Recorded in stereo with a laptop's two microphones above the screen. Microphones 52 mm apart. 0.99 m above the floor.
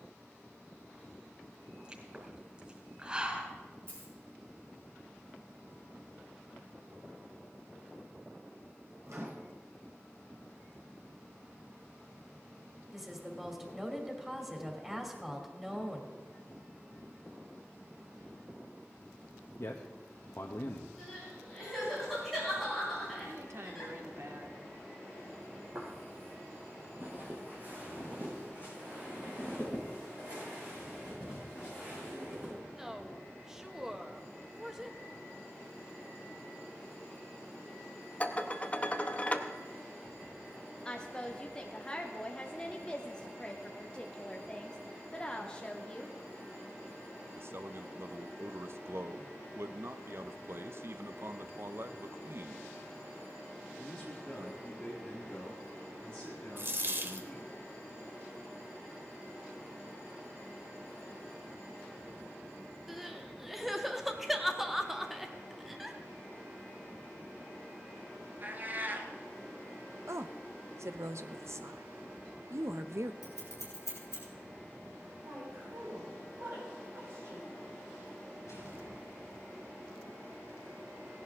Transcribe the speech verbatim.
This is the most noted deposit of asphalt known. Yet, finally in. Time to ring back. No, sure. Was it? I suppose you think a hired boy hasn't any business to pray for particular things, but I'll show you. Its elegant little odorous globe would not be out of place even upon the toilette of a queen. When this was done, he bade him go and sit down to take him eat. Oh, God! Oh, said Rosa with a sigh. You are very...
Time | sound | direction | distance
1.7 | a pop | 20° right (ahead or behind) | 3.5 m
3.9 | a dropped coin | 50° right (ahead or behind) | 5 m
9.1 | a microwave | 70° right (ahead or behind) | 3 m
12.9 | a woman speaking | 10° right (ahead or behind) | 2.5 m
19.6 | a man speaking | 65° left (ahead or behind) | 0.9 m
21.0 | crying | centre (ahead or behind) | 4.5 m
23.2 | a woman speaking | 65° right (ahead or behind) | 2 m
25.8 | footsteps | 50° right (ahead or behind) | 1.4 m
32.7 | a woman speaking | 10° right (ahead or behind) | 1.4 m
38.2 | dishes clattering | 30° left (ahead or behind) | 0.6 m
40.9 | a woman speaking | 20° left (ahead or behind) | 0.7 m
47.4 | a man speaking | 50° right (ahead or behind) | 0.6 m
53.8 | a man speaking | 20° left (ahead or behind) | 1.6 m
56.6 | a dropped coin | 50° right (ahead or behind) | 1.0 m
62.9 | crying | 5° right (ahead or behind) | 0.7 m
68.4 | a cat meowing | 40° right (ahead or behind) | 1.2 m
70.1 | a woman speaking | 65° right (ahead or behind) | 0.6 m
73.2 | scissors | 65° left (ahead or behind) | 4 m
75.2 | a woman speaking | 60° right (ahead or behind) | 5 m
78.5 | an explosion | 70° left (ahead or behind) | 5.5 m